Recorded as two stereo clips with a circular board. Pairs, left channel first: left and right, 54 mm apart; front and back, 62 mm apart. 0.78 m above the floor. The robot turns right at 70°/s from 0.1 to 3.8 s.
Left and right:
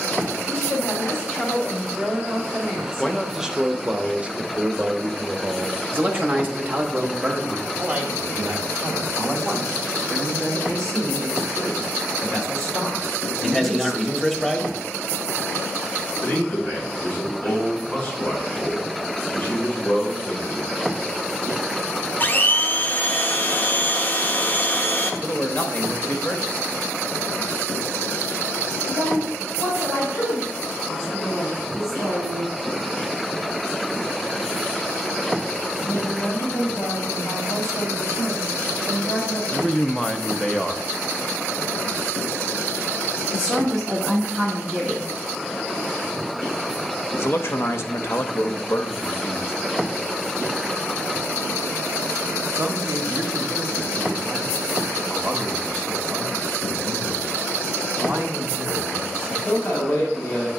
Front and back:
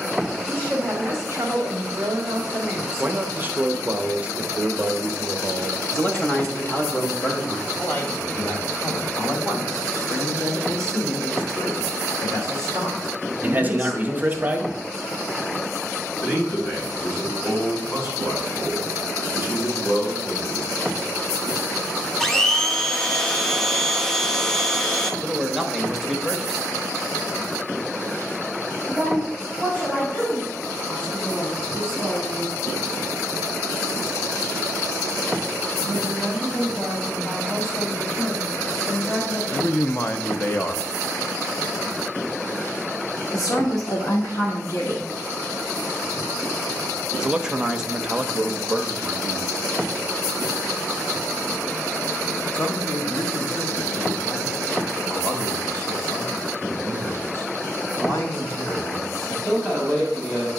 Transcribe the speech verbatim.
should have less trouble in drilling off the mass. Why not destroy flowers if they're by using the ball? It's electronized metallic rope of burger line. I like that color all at once. Brings them and seeing it good. The vessel stops. And has he not reason for his pride? Beneath the vent is an old muscular hole, which is well filled. Little or nothing was to be purchased. Then what's it I couldn't possibly destroy? Never you mind who they are. The storm was of uncommon fury. It's electronized metallic rope of burden. Something usually Why still got away from the other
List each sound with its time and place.
0.5 s a woman speaking: 110° left, 1.7 m; by 3.2 s 60° right, 1.7 m
3.0 s a man speaking: 165° left, 0.6 m; by 5.8 s 135° right, 0.6 m
5.9 s a man speaking: 45° right, 1.2 m
7.8 s a man speaking: 20° right, 1.4 m
9.2 s a man speaking: 15° left, 2.5 m
13.4 s a man speaking: 170° left, 0.8 m
16.2 s a man speaking: 35° left, 3.5 m
22.2 s a blender: 80° left, 0.6 m
25.2 s a man speaking: 90° left, 0.9 m
28.9 s a woman speaking: 70° left, 4 m
35.8 s a woman speaking: 75° left, 1.5 m
39.5 s a man speaking: 20° left, 0.5 m
43.3 s a woman speaking: straight ahead, 1.2 m
47.2 s a man speaking: 105° left, 0.6 m
52.5 s a man speaking: 40° right, 1.4 m
59.5 s a man speaking: 70° left, 1.8 m